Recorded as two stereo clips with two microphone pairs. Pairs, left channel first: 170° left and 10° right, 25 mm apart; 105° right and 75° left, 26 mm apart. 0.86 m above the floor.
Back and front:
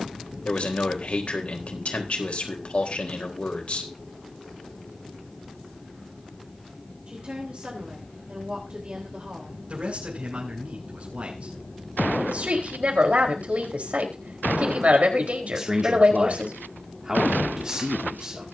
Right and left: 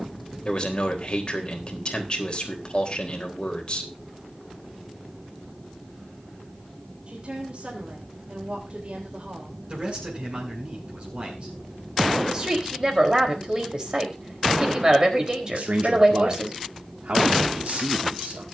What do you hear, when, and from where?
0.5 s a man speaking: 160° right, 3.5 m
7.1 s a woman speaking: 30° left, 3.5 m
9.7 s a man speaking: 25° left, 8 m
12.2 s a woman speaking: 15° left, 4 m
15.5 s a man speaking: 50° left, 2 m